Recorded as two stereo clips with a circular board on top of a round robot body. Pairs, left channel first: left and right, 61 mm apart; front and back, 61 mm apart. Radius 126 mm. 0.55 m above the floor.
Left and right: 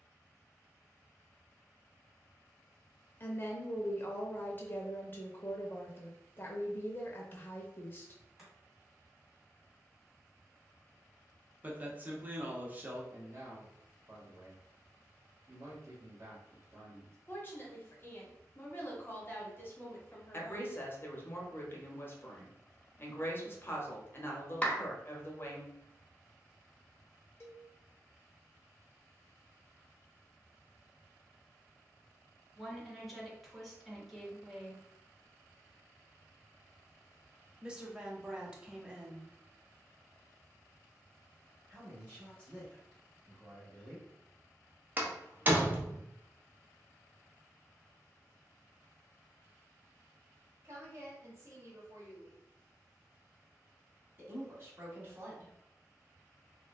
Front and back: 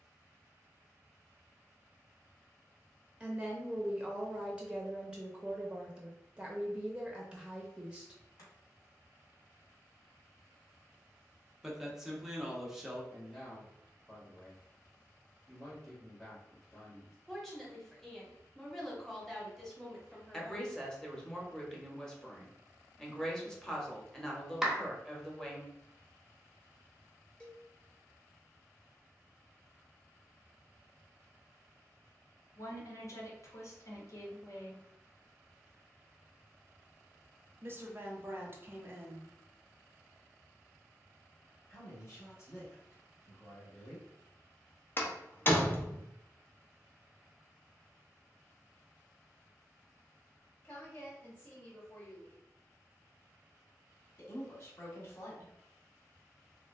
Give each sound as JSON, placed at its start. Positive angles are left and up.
{"t": 3.2, "sound": "a woman speaking", "azimuth_deg": 115, "distance_m": 0.7}
{"t": 8.4, "sound": "chopping", "azimuth_deg": -5, "distance_m": 1.7}
{"t": 11.6, "sound": "a man speaking", "azimuth_deg": -105, "distance_m": 1.0}
{"t": 13.1, "sound": "a man speaking", "azimuth_deg": -70, "distance_m": 1.5}
{"t": 17.3, "sound": "a woman speaking", "azimuth_deg": 80, "distance_m": 1.4}
{"t": 20.3, "sound": "a woman speaking", "azimuth_deg": 75, "distance_m": 1.1}
{"t": 24.6, "sound": "a clap", "azimuth_deg": 110, "distance_m": 0.9}
{"t": 27.4, "sound": "a cowbell", "azimuth_deg": 60, "distance_m": 1.0}
{"t": 32.6, "sound": "a woman speaking", "azimuth_deg": 0, "distance_m": 1.3}
{"t": 37.6, "sound": "a woman speaking", "azimuth_deg": -160, "distance_m": 0.9}
{"t": 41.7, "sound": "a man speaking", "azimuth_deg": -25, "distance_m": 1.9}
{"t": 45.0, "sound": "a door slam", "azimuth_deg": -40, "distance_m": 0.9}
{"t": 50.6, "sound": "a woman speaking", "azimuth_deg": -65, "distance_m": 1.5}
{"t": 54.2, "sound": "a woman speaking", "azimuth_deg": -45, "distance_m": 1.7}